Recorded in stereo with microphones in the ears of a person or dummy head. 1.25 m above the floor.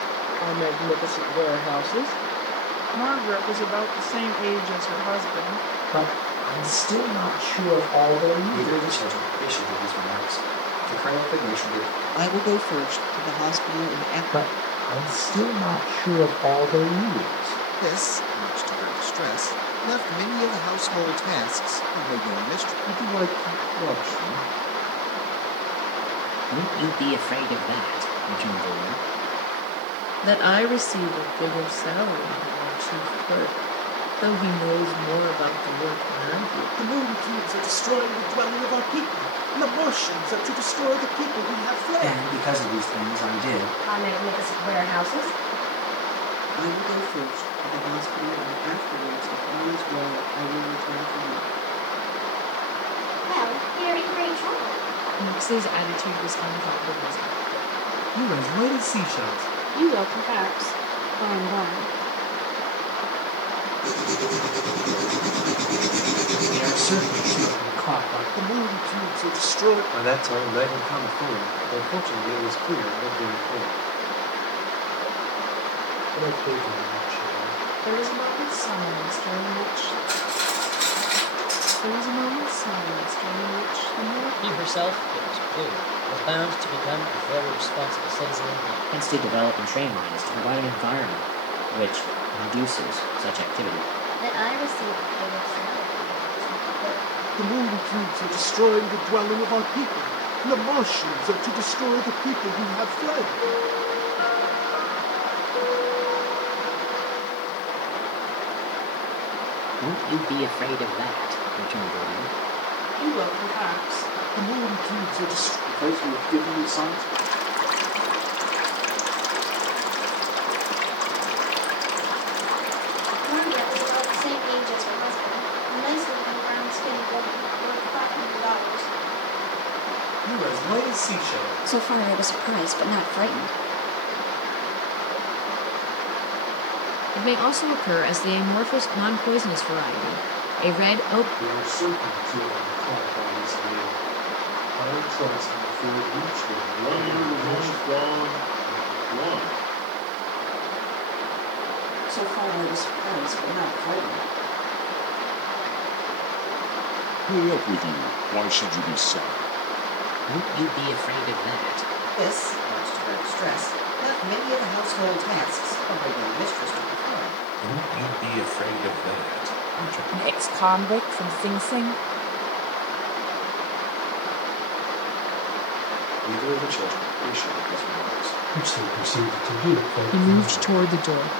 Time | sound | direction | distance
0.4 | a woman speaking | 30° left (ahead or behind) | 1.1 m
2.9 | a woman speaking | 5° right (ahead or behind) | 1.7 m
5.9 | a man speaking | 20° left (ahead or behind) | 5.5 m
8.5 | a man speaking | centre (ahead or behind) | 8.5 m
12.2 | a woman speaking | 45° left (ahead or behind) | 1.1 m
14.3 | a man speaking | 10° left (ahead or behind) | 1.4 m
17.8 | a man speaking | 75° left (ahead or behind) | 0.7 m
22.9 | a man speaking | 10° left (ahead or behind) | 1.9 m
26.5 | a man speaking | 35° left (ahead or behind) | 2.5 m
30.2 | a woman speaking | 50° left (ahead or behind) | 1.6 m
36.8 | a man speaking | 35° right (ahead or behind) | 2.5 m
42.0 | a man speaking | centre (ahead or behind) | 8.5 m
43.9 | a woman speaking | 5° right (ahead or behind) | 8 m
46.6 | a woman speaking | 65° right (ahead or behind) | 2.5 m
53.3 | a woman speaking | 5° right (ahead or behind) | 4 m
55.2 | a woman speaking | 40° left (ahead or behind) | 1.6 m
58.1 | a man speaking | 75° left (ahead or behind) | 2.0 m
59.8 | a woman speaking | 30° right (ahead or behind) | 0.7 m
63.8 | writing | 45° right (ahead or behind) | 5.5 m
66.5 | a man speaking | 5° right (ahead or behind) | 8 m
68.4 | a man speaking | 50° right (ahead or behind) | 1.5 m
69.9 | a man speaking | 10° left (ahead or behind) | 2.5 m
76.2 | a man speaking | 40° right (ahead or behind) | 3 m
77.8 | a woman speaking | 20° left (ahead or behind) | 5 m
80.1 | cutlery clinking | 10° right (ahead or behind) | 5 m
81.8 | a woman speaking | 25° right (ahead or behind) | 1.9 m
84.4 | a man speaking | 5° left (ahead or behind) | 1.2 m
88.9 | a man speaking | 35° right (ahead or behind) | 1.3 m
94.2 | a woman speaking | 10° right (ahead or behind) | 3 m
97.4 | a man speaking | 25° right (ahead or behind) | 1.6 m
103.4 | a piano | 80° left | 0.8 m
109.8 | a man speaking | 5° left (ahead or behind) | 0.9 m
113.0 | a woman speaking | 10° right (ahead or behind) | 9 m
114.4 | a man speaking | 25° left (ahead or behind) | 3 m
115.7 | a man speaking | 10° right (ahead or behind) | 8.5 m
117.1 | dripping | 50° left (ahead or behind) | 1.6 m
123.3 | a woman speaking | 45° right (ahead or behind) | 5 m
130.2 | a man speaking | 20° left (ahead or behind) | 5.5 m
131.7 | a woman speaking | 50° left (ahead or behind) | 1.9 m
137.2 | a woman speaking | 70° left (ahead or behind) | 0.8 m
141.4 | a man speaking | 20° right (ahead or behind) | 4 m
146.8 | a man speaking | 35° right (ahead or behind) | 3 m
152.1 | a woman speaking | 40° right (ahead or behind) | 7 m
157.3 | a man speaking | 45° left (ahead or behind) | 0.8 m
160.3 | a man speaking | 60° left (ahead or behind) | 1.0 m
162.2 | a man speaking | 15° left (ahead or behind) | 6 m
167.6 | a man speaking | 65° left (ahead or behind) | 3.5 m
170.1 | a woman speaking | 20° right (ahead or behind) | 0.8 m
176.2 | a man speaking | 10° right (ahead or behind) | 3.5 m
178.5 | a man speaking | 50° left (ahead or behind) | 5 m
180.1 | a woman speaking | 75° left (ahead or behind) | 0.6 m